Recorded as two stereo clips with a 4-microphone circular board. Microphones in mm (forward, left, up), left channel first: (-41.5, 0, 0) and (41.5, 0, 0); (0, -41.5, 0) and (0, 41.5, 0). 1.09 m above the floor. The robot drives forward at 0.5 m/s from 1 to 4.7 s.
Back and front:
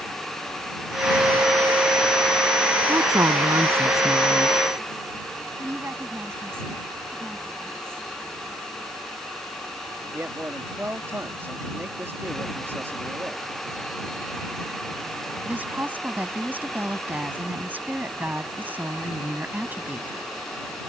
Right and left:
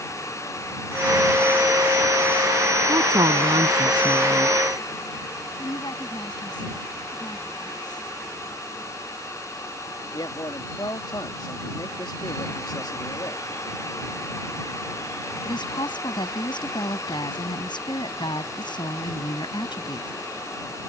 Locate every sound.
2.9 s a woman speaking: 55° left
5.6 s a woman speaking: 60° right
10.1 s a man speaking: 60° right
15.4 s a woman speaking: 70° right